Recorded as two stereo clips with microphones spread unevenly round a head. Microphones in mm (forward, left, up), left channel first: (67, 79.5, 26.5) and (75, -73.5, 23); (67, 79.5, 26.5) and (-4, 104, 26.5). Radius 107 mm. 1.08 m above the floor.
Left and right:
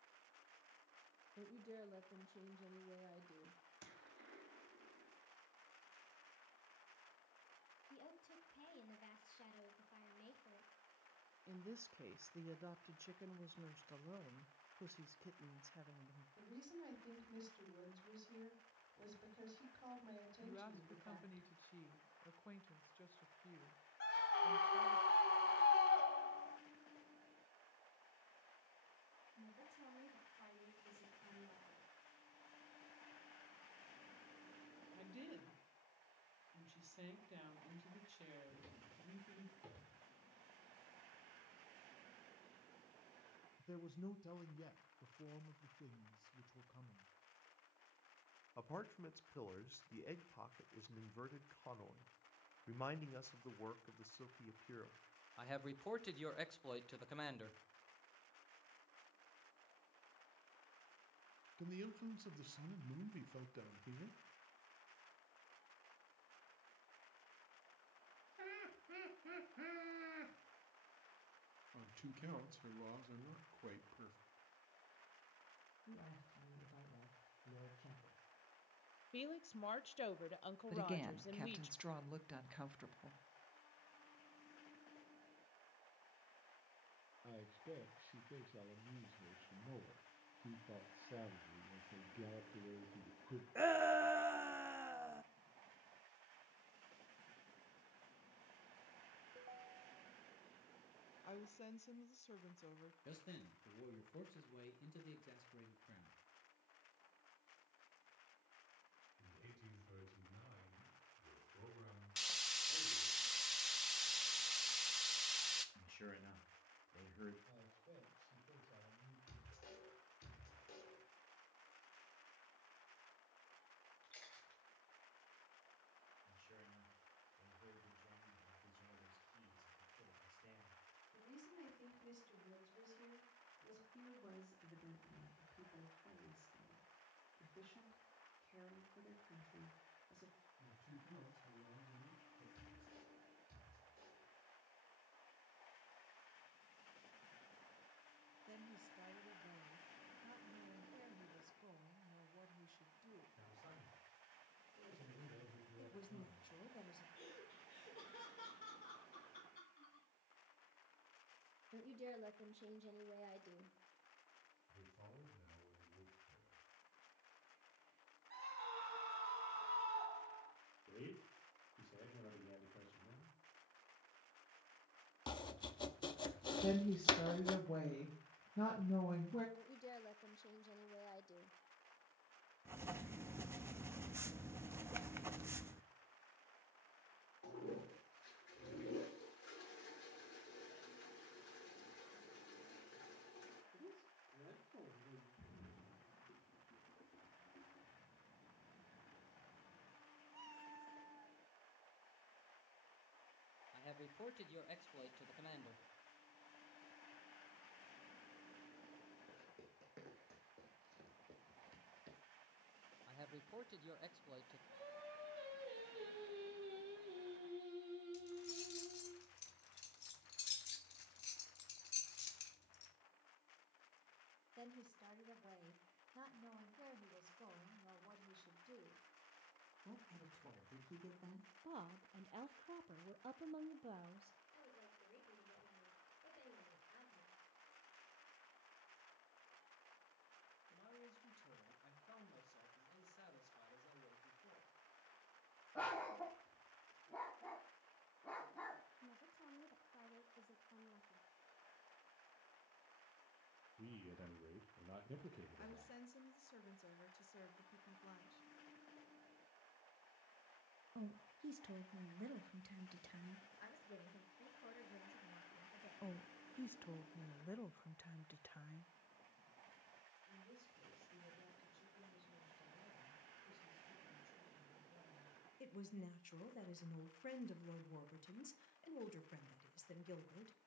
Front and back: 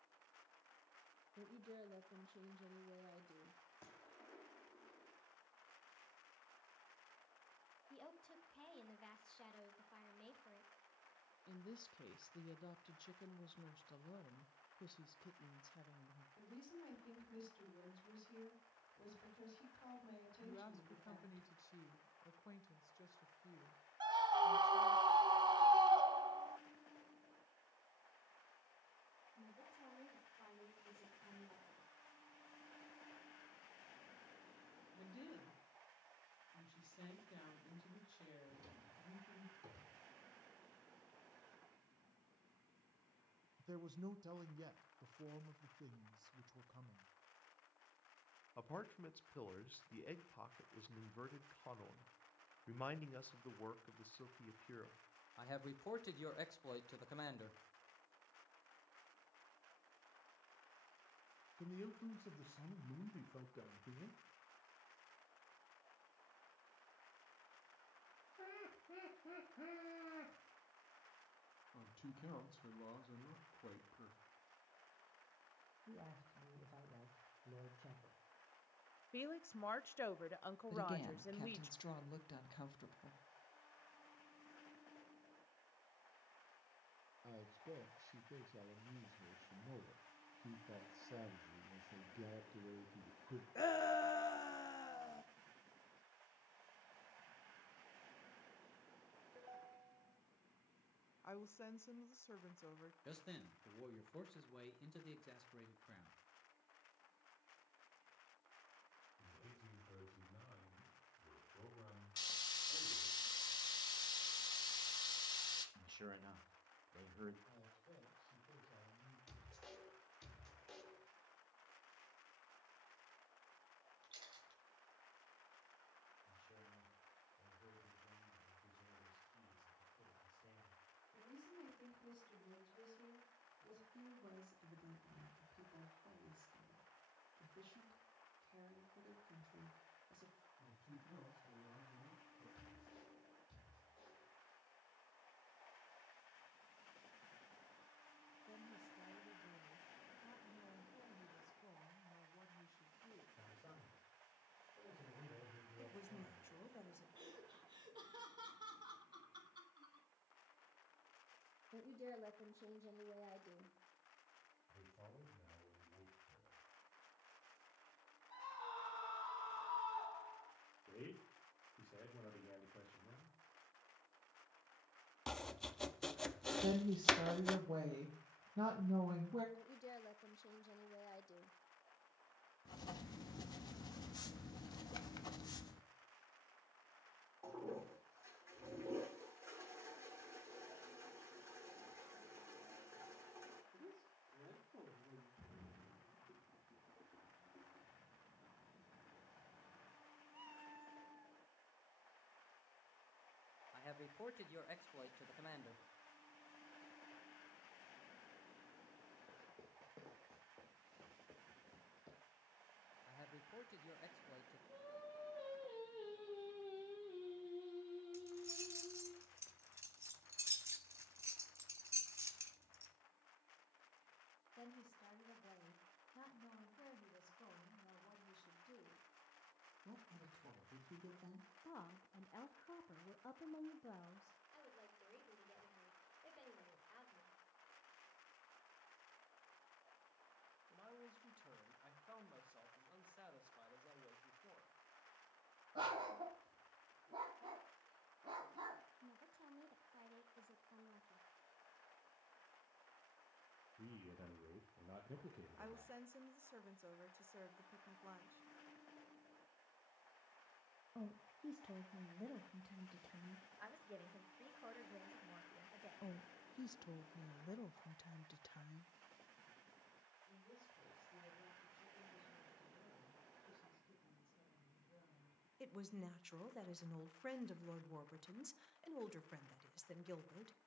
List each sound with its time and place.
1.4 s a woman speaking: 160° right, 0.6 m
3.8 s a gunshot: 100° right, 1.3 m
7.9 s a woman speaking: 60° left, 1.7 m
11.5 s a woman speaking: 15° right, 0.6 m
16.4 s a woman speaking: 25° right, 3 m
20.4 s a woman speaking: 15° left, 1.0 m
24.0 s a scream: 135° left, 0.6 m
29.4 s a woman speaking: 100° right, 4 m
34.9 s a woman speaking: 45° right, 2.5 m
38.5 s a drawer: 165° right, 0.8 m
43.6 s a man speaking: 155° left, 0.5 m
48.6 s a man speaking: 30° left, 0.7 m
55.4 s a man speaking: 5° left, 0.9 m
61.6 s a man speaking: 80° right, 0.9 m
68.4 s laughter: 90° right, 1.5 m
71.7 s a man speaking: 55° right, 1.1 m
75.9 s a man speaking: 115° left, 1.1 m
79.1 s a woman speaking: 40° left, 0.6 m
80.7 s a woman speaking: 5° right, 0.8 m
87.2 s a man speaking: 165° right, 0.7 m
93.5 s a shout: 15° right, 0.6 m
99.3 s a ringtone: 150° right, 0.6 m
101.2 s a woman speaking: 45° left, 0.5 m
103.0 s a man speaking: 65° left, 1.1 m
109.2 s a man speaking: 90° right, 5 m
112.2 s frying: straight ahead, 1.7 m
115.8 s a man speaking: 140° left, 1.0 m
117.5 s a man speaking: 55° right, 4.5 m
119.3 s a man speaking: 65° left, 3.5 m
124.0 s a camera shutter: 175° left, 1.8 m
126.2 s a man speaking: 60° right, 4 m
131.1 s a woman speaking: 55° right, 5 m
133.9 s a woman speaking: straight behind, 2.5 m
140.6 s a man speaking: 45° right, 4.5 m
142.6 s a man speaking: 65° right, 5.5 m
148.5 s a woman speaking: 70° right, 0.9 m
153.4 s a man speaking: 110° right, 5 m
155.8 s a woman speaking: 35° left, 1.4 m
157.2 s laughter: 145° left, 3.5 m
161.7 s a woman speaking: 140° right, 1.2 m
164.7 s a man speaking: 105° right, 6 m
168.3 s a scream: 70° right, 5.5 m
170.9 s a man speaking: 50° left, 2 m
175.3 s chopping: 60° left, 0.6 m
176.6 s a woman speaking: 155° left, 1.5 m
179.6 s a woman speaking: 25° left, 0.6 m
182.7 s writing: 15° right, 0.6 m
187.4 s a toilet flushing: 110° left, 2.5 m
193.7 s a woman speaking: 145° right, 3 m
195.4 s a splash: 60° left, 2.5 m
200.3 s a cat meowing: 150° right, 0.6 m
203.7 s a man speaking: 45° left, 1.0 m
209.3 s footsteps: 135° right, 3 m; by 212.2 s 75° right, 1.8 m
213.1 s a man speaking: 40° right, 0.5 m
214.7 s singing: 100° right, 3.5 m
218.1 s keys jangling: 105° left, 1.6 m
224.6 s a woman speaking: 25° right, 2.0 m
229.8 s a man speaking: 160° right, 1.7 m
231.6 s a woman speaking: 60° right, 0.5 m
234.5 s a woman speaking: 60° left, 3.5 m
240.7 s a man speaking: 90° left, 1.7 m
245.8 s a dog barking: 175° left, 1.0 m
249.0 s a woman speaking: 165° left, 0.9 m
253.8 s a man speaking: 150° right, 0.6 m
255.6 s a woman speaking: 100° left, 1.0 m
260.9 s a woman speaking: 115° right, 0.7 m
263.6 s a woman speaking: 95° left, 1.5 m
266.0 s a woman speaking: 15° left, 0.5 m
270.3 s a woman speaking: 75° right, 4.5 m
275.6 s a woman speaking: 75° left, 1.2 m